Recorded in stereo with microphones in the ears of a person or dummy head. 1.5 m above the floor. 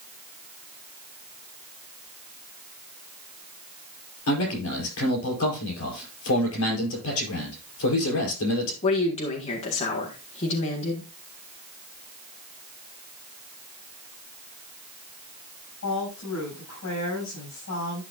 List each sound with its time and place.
4.3 s a man speaking: 80° left, 4.5 m
8.8 s a woman speaking: 35° left (ahead or behind), 1.8 m
15.8 s a woman speaking: 65° left (ahead or behind), 8 m